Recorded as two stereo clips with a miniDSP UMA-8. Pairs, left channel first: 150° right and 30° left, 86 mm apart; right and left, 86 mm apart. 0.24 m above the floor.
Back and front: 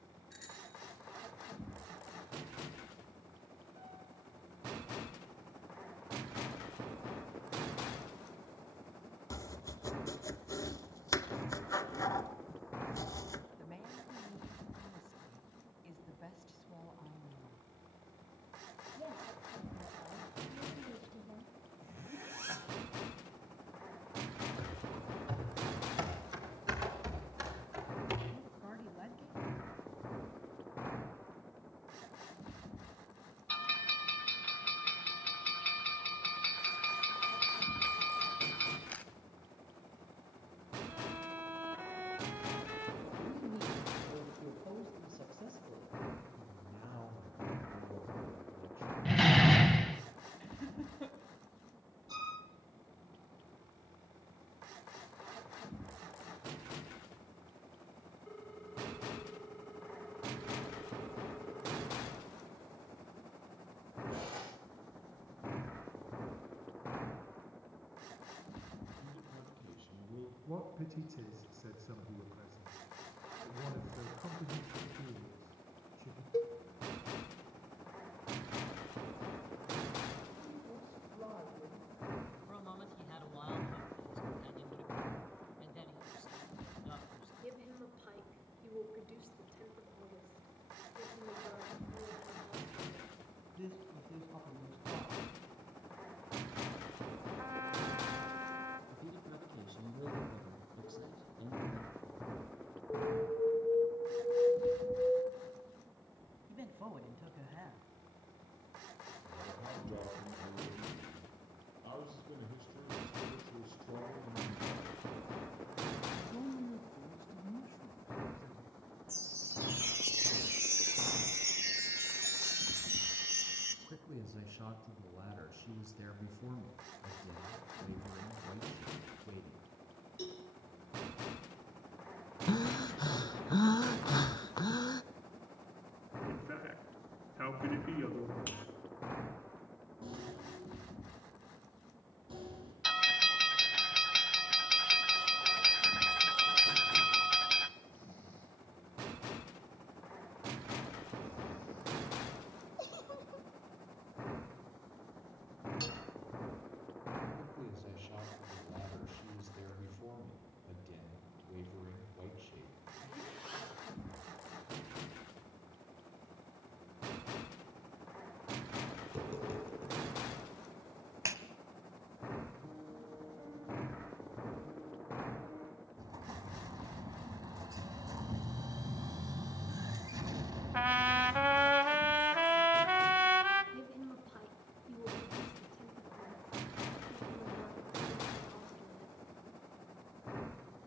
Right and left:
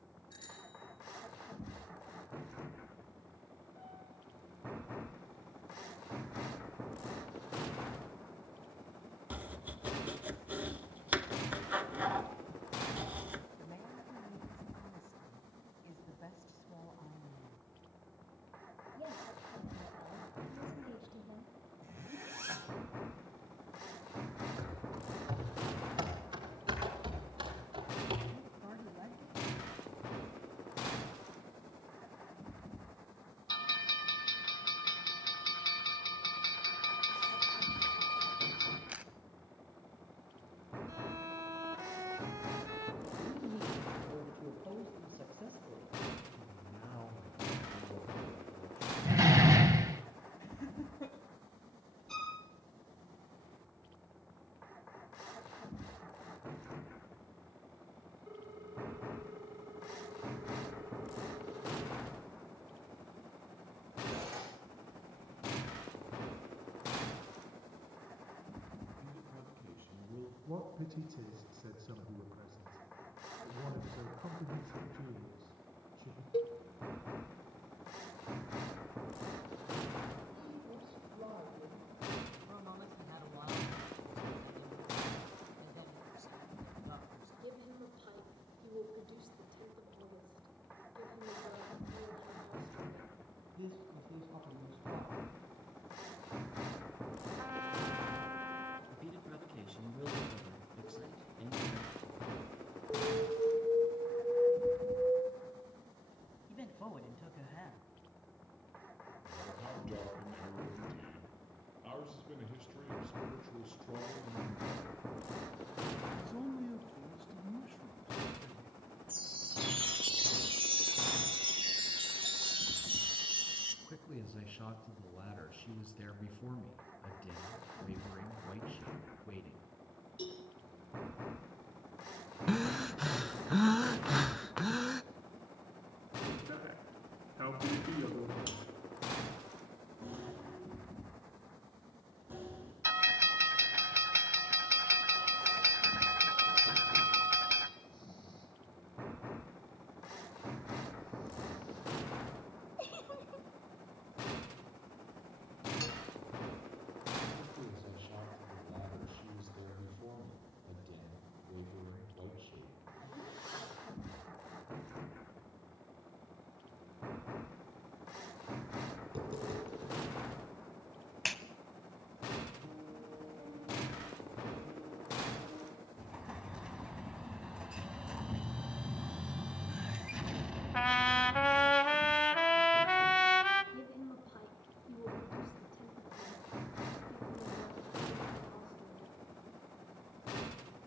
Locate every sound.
0.3 s a bicycle bell: 60° right, 8 m
3.8 s a piano: 25° right, 9.5 m
9.3 s chopping: 160° left, 0.8 m
13.6 s a woman speaking: 60° right, 2.0 m
18.9 s a woman speaking: 70° left, 5.5 m
21.8 s a zipper: 65° left, 1.4 m
24.6 s running footsteps: 45° left, 5.5 m; by 28.2 s 90° left, 6 m
28.3 s a woman speaking: 105° left, 1.5 m
33.5 s a bell: 80° right, 3 m
38.9 s a camera shutter: 150° left, 0.6 m
40.9 s a violin: 80° left, 0.6 m
43.0 s a woman speaking: 20° left, 5.5 m
46.4 s a man speaking: 30° right, 6.5 m
49.0 s a door slam: 125° left, 1.0 m
50.4 s laughter: 70° right, 1.4 m
52.1 s a violin: 5° right, 7 m
58.3 s a ringtone: 135° left, 1.6 m
64.1 s cutlery clinking: 30° left, 9.5 m
68.9 s a man speaking: 25° left, 5.5 m
70.5 s a man speaking: 75° left, 2.5 m
76.3 s a cowbell: 105° right, 0.7 m
80.3 s a woman speaking: 85° left, 10 m
82.5 s a man speaking: 130° left, 2 m
87.4 s a woman speaking: 100° left, 4 m
93.6 s a man speaking: 100° left, 5.5 m
97.4 s a trumpet: 55° left, 1.0 m
98.9 s a man speaking: 10° left, 4 m
100.8 s a cowbell: 90° right, 5.5 m
102.9 s an alarm: 160° left, 2 m
106.5 s a man speaking: 25° right, 2 m
109.2 s a man speaking: 10° left, 5 m
116.1 s a man speaking: 170° right, 1.3 m
119.1 s a chime: 90° left, 1.6 m
123.8 s a man speaking: 20° right, 3.5 m
130.2 s a cowbell: 90° right, 5 m
132.5 s breathing: 175° left, 0.5 m
136.3 s a man speaking: 90° left, 3.5 m
138.5 s a buzzer: 80° right, 1.0 m
140.0 s a rattle: 25° left, 3.5 m
142.8 s a bell: 110° left, 0.8 m
147.8 s snoring: 85° right, 3.5 m
152.8 s a giggle: 150° right, 0.9 m
155.8 s a bell: 130° right, 1.4 m
157.3 s a man speaking: 80° left, 7 m
162.9 s a zipper: 50° right, 6.5 m
169.0 s tapping: 95° left, 7.5 m
171.2 s a clap: straight ahead, 1.1 m
172.6 s a piano: 65° left, 3 m
176.0 s an explosion: 15° left, 1.3 m
180.7 s a trumpet: 20° right, 1.0 m
183.7 s a woman speaking: 65° right, 2.5 m